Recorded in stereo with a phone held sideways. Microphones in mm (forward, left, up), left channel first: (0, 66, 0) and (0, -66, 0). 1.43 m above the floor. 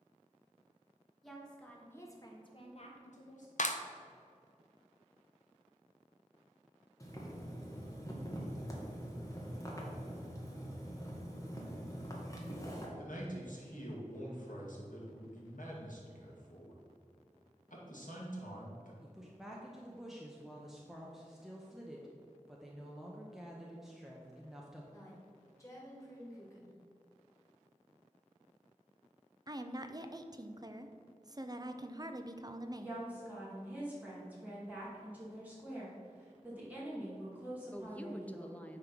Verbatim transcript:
Young Scott and his friends ran back into their school. The natives here warned Fraser that it would be madness to go forward. At the same time, he pushed back into the bushes while the sparks still flitted, but they no longer gathered in strength enough to... Nine. German Prunkuchen. I am not yet eighteen, Clara, so that I can hardly be called a maid. Young Scott and his friends ran back into their square, but the enemy were close upon them. Oh, you went to the lion.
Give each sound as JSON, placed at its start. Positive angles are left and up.
{"t": 1.2, "sound": "a woman speaking", "side_deg": 0, "distance_m": 1.7}
{"t": 3.6, "sound": "a clap", "side_deg": 70, "distance_m": 0.6}
{"t": 7.0, "sound": "boiling", "side_deg": 25, "distance_m": 1.4}
{"t": 13.0, "sound": "a man speaking", "side_deg": 80, "distance_m": 2.0}
{"t": 19.0, "sound": "a woman speaking", "side_deg": 0, "distance_m": 0.9}
{"t": 24.9, "sound": "a woman speaking", "side_deg": 25, "distance_m": 2.0}
{"t": 29.5, "sound": "a woman speaking", "side_deg": -30, "distance_m": 0.5}
{"t": 32.8, "sound": "a woman speaking", "side_deg": -10, "distance_m": 1.9}
{"t": 37.7, "sound": "a woman speaking", "side_deg": 10, "distance_m": 0.6}